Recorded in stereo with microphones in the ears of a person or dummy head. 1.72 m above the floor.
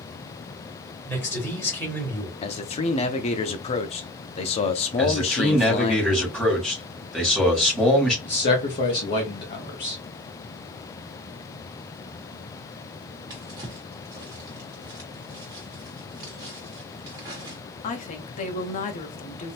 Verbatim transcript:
Next to these came the mule. As the three navigators approached, they saw a small As the three navigators flying. approached, they saw a small machine. Sacrifice lightened ours. I think they will neither of them do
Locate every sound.
1.1 s a man speaking: 15° left (ahead or behind), 2 m
2.4 s a man speaking: 35° left (ahead or behind), 0.5 m
5.0 s a man speaking: centre (ahead or behind), 1.9 m
8.2 s a man speaking: 30° left (ahead or behind), 0.7 m
13.3 s a drawer: 25° right (ahead or behind), 1.4 m
17.8 s a woman speaking: 45° left (ahead or behind), 0.6 m